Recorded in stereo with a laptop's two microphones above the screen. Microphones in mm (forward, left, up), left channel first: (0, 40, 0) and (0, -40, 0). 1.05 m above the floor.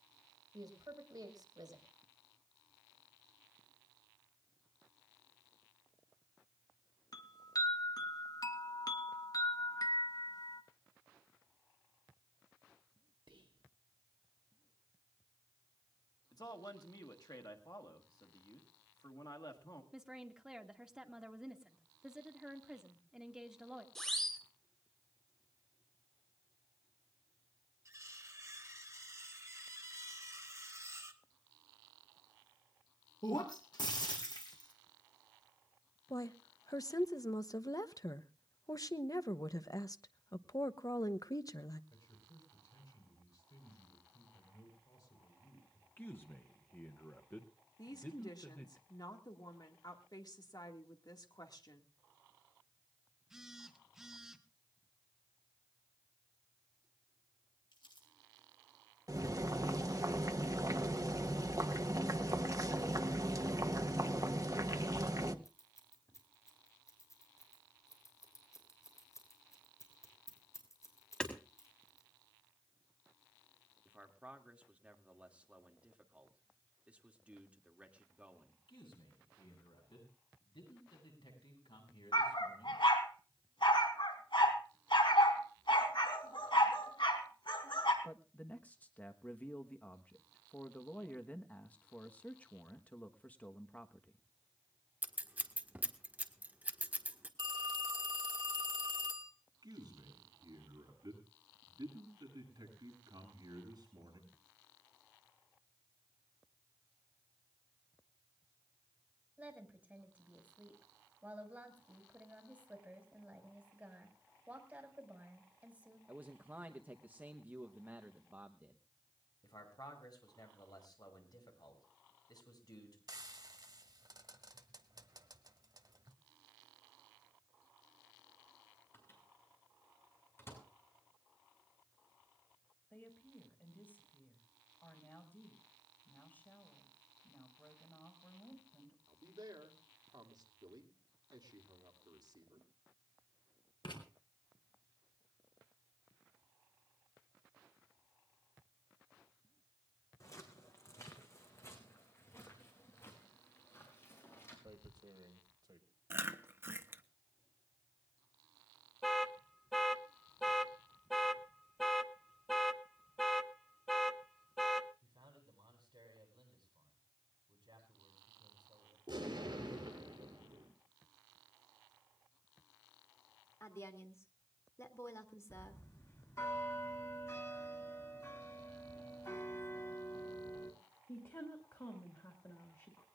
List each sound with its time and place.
0.5 s a woman speaking: 55° right (ahead or behind), 6 m
7.1 s a chime: 50° left (ahead or behind), 1.5 m
13.3 s whispering: 75° right (ahead or behind), 0.8 m
16.3 s a man speaking: 50° left (ahead or behind), 1.7 m
19.9 s a woman speaking: 10° right (ahead or behind), 2.5 m
23.9 s a siren: 5° left (ahead or behind), 5 m
27.9 s cutlery clinking: 35° right (ahead or behind), 1.0 m
33.2 s breaking glass: 60° left (ahead or behind), 4 m
36.1 s a woman speaking: 45° left (ahead or behind), 0.9 m
41.9 s a man speaking: 65° left (ahead or behind), 4.5 m
46.0 s a man speaking: 25° left (ahead or behind), 0.7 m
47.8 s a woman speaking: 55° left (ahead or behind), 2 m
53.3 s a phone buzzing: 5° right (ahead or behind), 1.3 m
57.7 s crumpling: 75° left (ahead or behind), 8 m
59.1 s boiling: 45° right (ahead or behind), 1.0 m
65.5 s scissors: 40° left (ahead or behind), 6 m
71.2 s hammering: 10° left (ahead or behind), 4.5 m
73.8 s a man speaking: 15° right (ahead or behind), 2.5 m
78.7 s a man speaking: 80° left, 9 m
82.1 s a dog barking: 85° left, 4 m
88.0 s a man speaking: 20° left (ahead or behind), 1.3 m
95.0 s scissors: 20° right (ahead or behind), 1.9 m
97.4 s a phone ringing: 70° right (ahead or behind), 2.5 m
99.6 s a man speaking: 55° right (ahead or behind), 9 m
109.4 s a woman speaking: 20° right (ahead or behind), 6 m
116.1 s a man speaking: 20° right (ahead or behind), 1.1 m
119.4 s a man speaking: 55° left (ahead or behind), 7 m
123.1 s frying: 55° right (ahead or behind), 1.2 m
128.9 s a microwave: 30° left (ahead or behind), 6.5 m
132.9 s a woman speaking: 20° left (ahead or behind), 6 m
139.1 s a man speaking: 55° right (ahead or behind), 3 m
143.8 s writing: 85° left, 4.5 m
150.2 s footsteps: 40° left (ahead or behind), 3 m; by 154.5 s 30° left (ahead or behind), 6.5 m
154.6 s tearing paper: 60° right (ahead or behind), 2 m
156.1 s chewing: 30° right (ahead or behind), 0.9 m
159.0 s an alarm: 5° left (ahead or behind), 0.8 m
165.0 s a man speaking: 65° right (ahead or behind), 8.5 m
169.1 s an explosion: 65° right (ahead or behind), 7.5 m
173.6 s a woman speaking: 35° left (ahead or behind), 3 m
175.5 s a bell: 40° left (ahead or behind), 2.5 m
181.1 s a woman speaking: 40° left (ahead or behind), 2 m